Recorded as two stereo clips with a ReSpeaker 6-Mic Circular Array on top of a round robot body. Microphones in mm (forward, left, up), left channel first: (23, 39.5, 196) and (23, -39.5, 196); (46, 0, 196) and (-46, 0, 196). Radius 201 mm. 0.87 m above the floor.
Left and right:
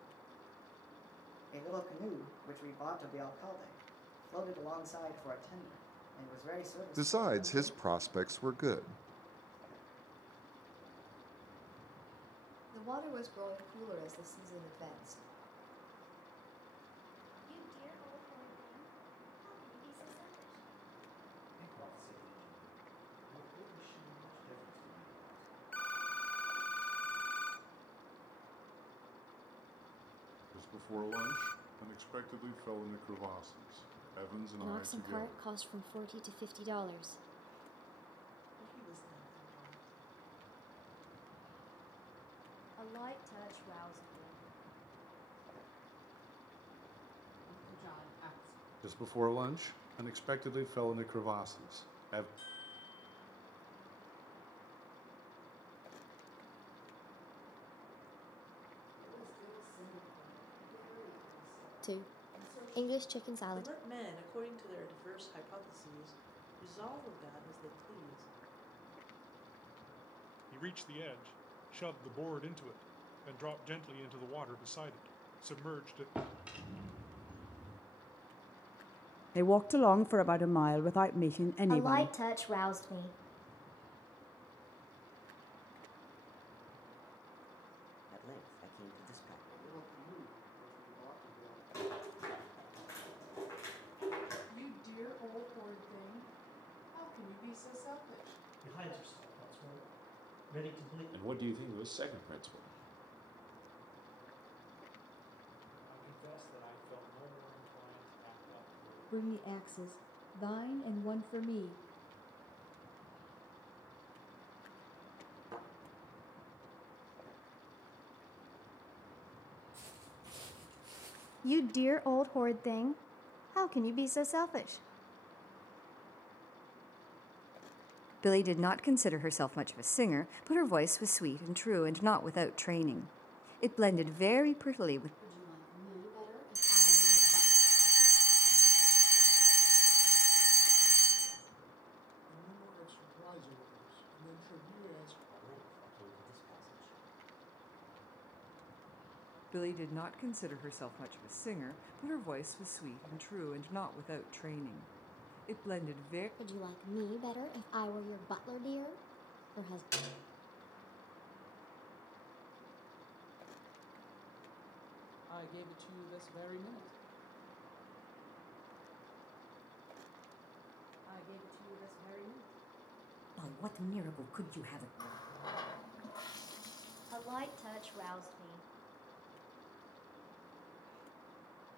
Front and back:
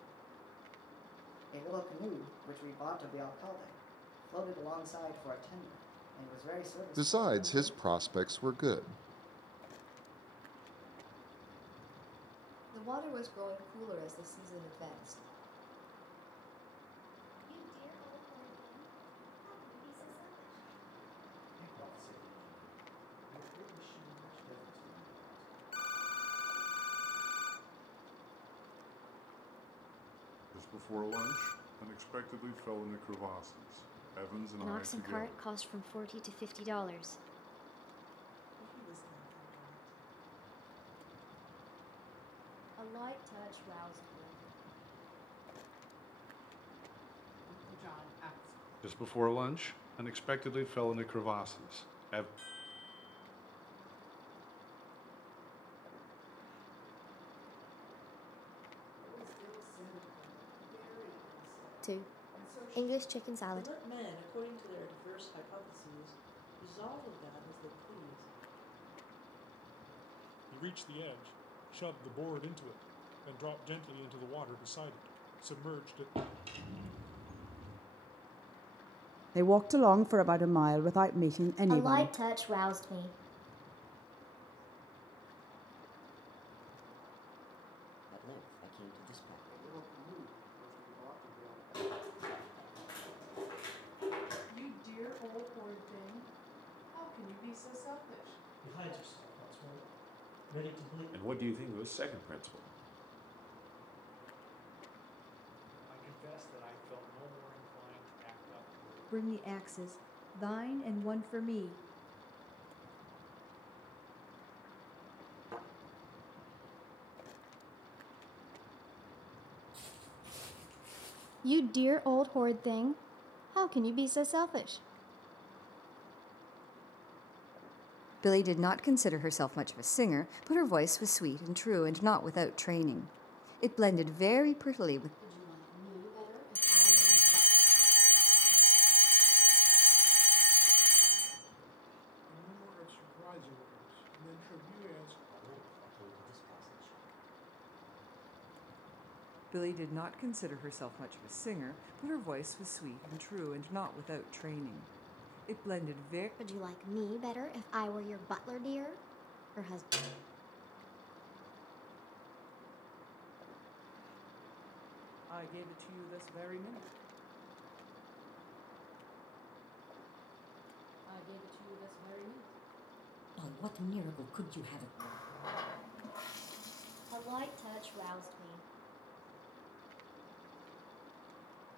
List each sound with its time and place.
1.5 s a man speaking: 40° left, 3 m
7.0 s a man speaking: 140° right, 0.6 m
12.7 s a woman speaking: 135° right, 1.9 m
17.4 s a woman speaking: straight ahead, 6 m
21.6 s a man speaking: 30° left, 9 m
25.7 s a phone ringing: 15° left, 0.8 m
30.5 s a man speaking: 125° right, 1.5 m
34.6 s a woman speaking: 80° right, 1.0 m
38.6 s a woman speaking: 10° left, 7.5 m
42.8 s a woman speaking: 140° left, 2.0 m
47.5 s a woman speaking: 85° left, 6.5 m
48.8 s a man speaking: 75° right, 1.3 m
52.4 s a chime: 70° left, 6 m
59.0 s a woman speaking: 65° left, 5 m
61.8 s a woman speaking: 55° left, 0.8 m
63.5 s a woman speaking: straight ahead, 3.5 m
70.5 s a man speaking: 15° left, 1.0 m
76.2 s a drawer: 165° right, 1.2 m
79.3 s a woman speaking: 140° left, 0.5 m
81.7 s a woman speaking: 140° left, 1.7 m
88.1 s a man speaking: 35° left, 1.8 m
89.5 s a man speaking: 125° left, 3 m
91.7 s a rattle: 40° left, 9 m
94.5 s a woman speaking: 50° left, 7.5 m
98.6 s a man speaking: 25° left, 8 m
101.1 s a man speaking: 115° right, 2 m
105.9 s a man speaking: 100° left, 3.5 m
109.1 s a woman speaking: 90° left, 1.2 m
115.5 s a thud: 130° right, 4 m
119.7 s footsteps: 150° right, 1.8 m; by 121.3 s 25° right, 1.3 m
121.4 s a woman speaking: 145° left, 0.6 m
128.2 s a woman speaking: 40° left, 0.5 m
135.2 s a woman speaking: 25° left, 9.5 m
136.6 s a fire alarm: 60° right, 2 m
142.3 s a man speaking: 75° left, 2.5 m
145.3 s a man speaking: 155° left, 6 m
149.5 s a woman speaking: 135° left, 0.8 m
156.4 s a woman speaking: 100° left, 1.0 m
159.9 s a snare drum: 140° left, 6 m
165.3 s a woman speaking: 120° left, 1.8 m
171.1 s a woman speaking: 145° right, 1.8 m
173.4 s a man speaking: 30° left, 1.4 m
175.0 s a running tap: 50° left, 1.1 m
177.1 s a woman speaking: 170° right, 2.5 m